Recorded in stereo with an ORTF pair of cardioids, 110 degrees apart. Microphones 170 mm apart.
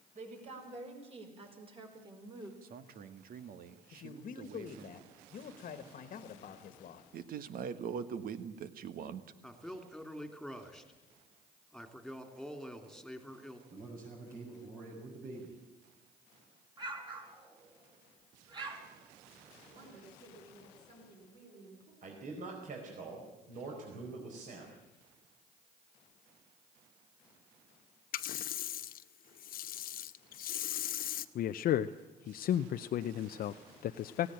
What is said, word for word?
They become very keen at interpreting moods. Sauntering dreamily, if you really believe that, you will try to find out about his law. It is my Lord the Wind that you want. I felt utterly crushed. I forgot all else save her illness. Let us have a game of Lord Edward the baby. I did not catch it all, nor to whom it was sent. Reassured, he soon persuaded himself that the spectre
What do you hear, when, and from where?
0.1 s a woman speaking: 40° right, 6 m; by 2.5 s 20° right, 4 m
2.6 s a man speaking: 60° right, 1.7 m
3.9 s a man speaking: 55° left, 1.6 m
7.1 s a man speaking: 60° right, 1.5 m
9.4 s a man speaking: straight ahead, 3 m
13.7 s a man speaking: 60° right, 7.5 m
16.8 s an explosion: 30° right, 4.5 m
19.7 s a woman speaking: 70° right, 9.5 m
22.0 s a man speaking: 50° right, 4.5 m
28.1 s a running tap: 60° left, 0.7 m
31.4 s a man speaking: 60° left, 0.6 m